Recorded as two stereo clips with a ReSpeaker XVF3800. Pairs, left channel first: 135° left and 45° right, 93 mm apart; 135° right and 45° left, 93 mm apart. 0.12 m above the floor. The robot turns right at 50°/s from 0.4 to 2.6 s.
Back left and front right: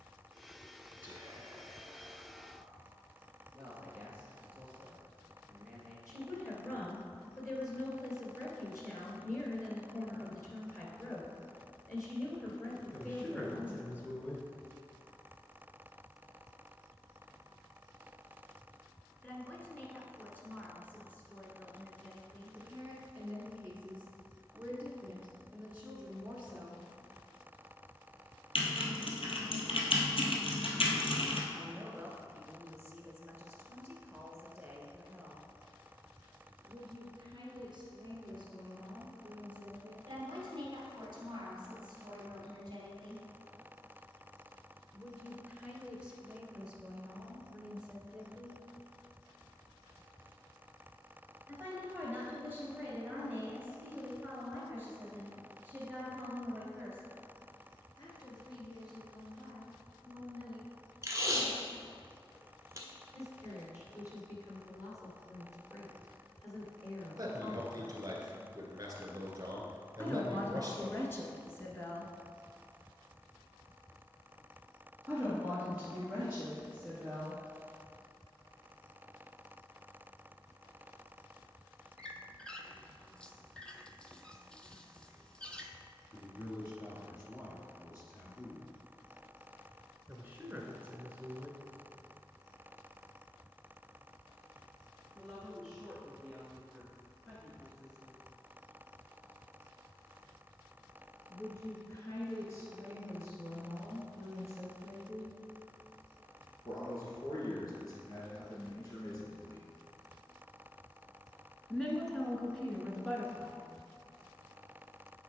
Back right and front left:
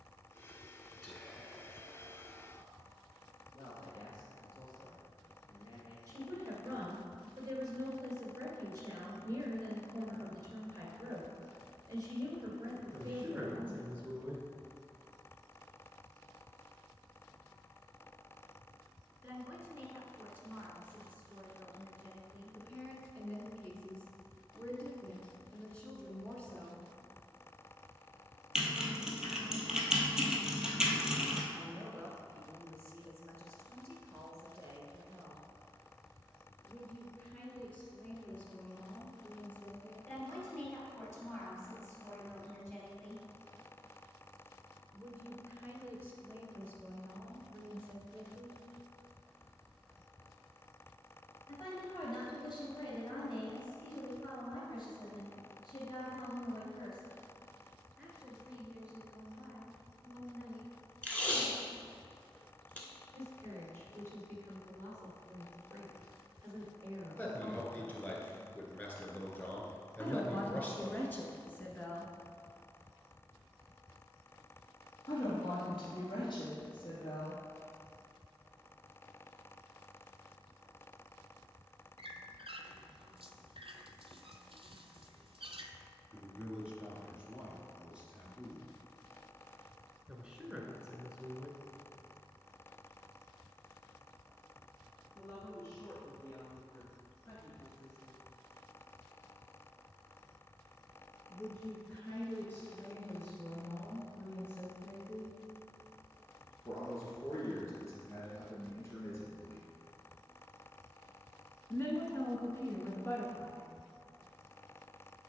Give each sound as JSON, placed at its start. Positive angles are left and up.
{"t": 1.0, "sound": "whispering", "azimuth_deg": -50, "distance_m": 1.1}
{"t": 3.5, "sound": "a man speaking", "azimuth_deg": -125, "distance_m": 2.0}
{"t": 6.1, "sound": "a woman speaking", "azimuth_deg": 85, "distance_m": 2.0}
{"t": 12.9, "sound": "a man speaking", "azimuth_deg": 90, "distance_m": 1.7}
{"t": 19.2, "sound": "a woman speaking", "azimuth_deg": 85, "distance_m": 1.5}
{"t": 22.6, "sound": "a woman speaking", "azimuth_deg": -80, "distance_m": 1.2}
{"t": 28.6, "sound": "typing on a keyboard", "azimuth_deg": 130, "distance_m": 1.3}
{"t": 31.5, "sound": "a woman speaking", "azimuth_deg": 15, "distance_m": 1.1}
{"t": 36.6, "sound": "a woman speaking", "azimuth_deg": -65, "distance_m": 2.0}
{"t": 40.1, "sound": "a woman speaking", "azimuth_deg": -75, "distance_m": 2.5}
{"t": 44.9, "sound": "a woman speaking", "azimuth_deg": 20, "distance_m": 1.1}
{"t": 51.5, "sound": "a woman speaking", "azimuth_deg": -110, "distance_m": 2.5}
{"t": 58.0, "sound": "a woman speaking", "azimuth_deg": 120, "distance_m": 1.9}
{"t": 61.0, "sound": "tape being pulled", "azimuth_deg": -70, "distance_m": 1.2}
{"t": 63.1, "sound": "a woman speaking", "azimuth_deg": 95, "distance_m": 2.0}
{"t": 67.2, "sound": "a man speaking", "azimuth_deg": -70, "distance_m": 1.5}
{"t": 70.0, "sound": "a woman speaking", "azimuth_deg": 175, "distance_m": 1.3}
{"t": 75.1, "sound": "a woman speaking", "azimuth_deg": -125, "distance_m": 2.5}
{"t": 82.0, "sound": "a squeak", "azimuth_deg": 55, "distance_m": 0.5}
{"t": 86.1, "sound": "a man speaking", "azimuth_deg": 120, "distance_m": 2.0}
{"t": 90.1, "sound": "a man speaking", "azimuth_deg": -20, "distance_m": 1.1}
{"t": 95.2, "sound": "a woman speaking", "azimuth_deg": -125, "distance_m": 1.5}
{"t": 101.3, "sound": "a woman speaking", "azimuth_deg": 170, "distance_m": 1.9}
{"t": 106.7, "sound": "a man speaking", "azimuth_deg": 175, "distance_m": 2.0}
{"t": 111.7, "sound": "a woman speaking", "azimuth_deg": -145, "distance_m": 1.2}